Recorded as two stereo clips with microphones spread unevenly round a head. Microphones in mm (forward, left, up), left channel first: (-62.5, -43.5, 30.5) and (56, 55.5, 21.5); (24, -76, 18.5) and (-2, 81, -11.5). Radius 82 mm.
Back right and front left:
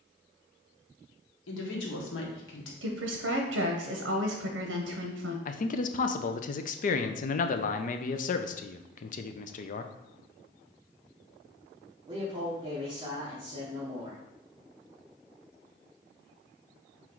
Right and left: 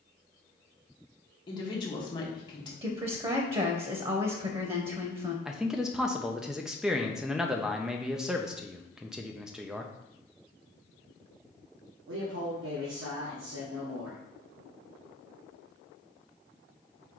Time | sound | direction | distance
1.5 | a woman speaking | 145° right | 1.3 m
2.8 | a woman speaking | 35° left | 0.7 m
5.5 | a man speaking | straight behind | 0.5 m
12.1 | a man speaking | 100° left | 1.1 m